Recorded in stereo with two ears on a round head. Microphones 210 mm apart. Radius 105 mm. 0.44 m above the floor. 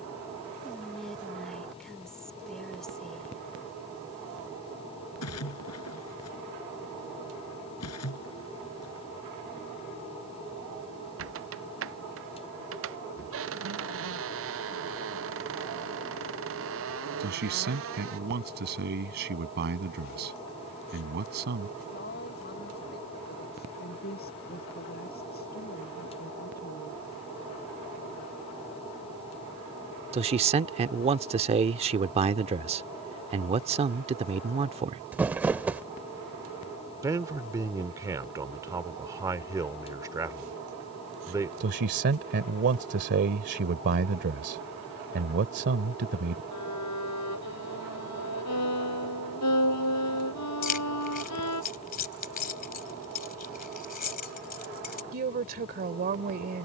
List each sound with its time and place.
0.6 s whispering: centre (ahead or behind)
5.2 s a splash: 75° left (ahead or behind)
11.2 s a squeak: 60° right (ahead or behind)
17.2 s a man speaking: 45° right (ahead or behind)
21.8 s a woman speaking: 45° left (ahead or behind)
23.8 s a woman speaking: 40° left (ahead or behind)
30.1 s a man speaking: 25° right (ahead or behind)
35.1 s crumpling: 5° right (ahead or behind)
37.0 s a man speaking: 15° right (ahead or behind)
41.6 s a man speaking: 50° right (ahead or behind)
46.5 s a violin: 85° left
50.6 s keys jangling: 40° left (ahead or behind)
55.1 s a woman speaking: 40° right (ahead or behind)